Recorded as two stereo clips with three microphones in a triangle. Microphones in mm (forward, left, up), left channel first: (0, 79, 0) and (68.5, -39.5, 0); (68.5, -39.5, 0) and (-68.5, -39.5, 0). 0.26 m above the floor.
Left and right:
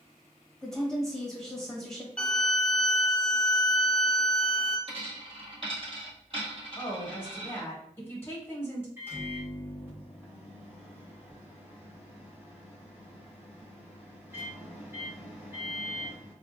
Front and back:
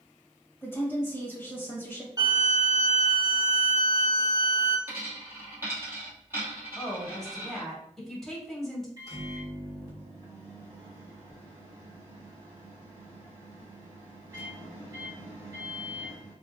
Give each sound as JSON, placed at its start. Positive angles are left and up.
{"t": 0.6, "sound": "a woman speaking", "azimuth_deg": 40, "distance_m": 1.2}
{"t": 2.2, "sound": "a violin", "azimuth_deg": -165, "distance_m": 0.8}
{"t": 4.9, "sound": "a dropped coin", "azimuth_deg": -105, "distance_m": 2.0}
{"t": 6.8, "sound": "a woman speaking", "azimuth_deg": 85, "distance_m": 0.9}
{"t": 9.0, "sound": "a microwave", "azimuth_deg": -125, "distance_m": 1.8}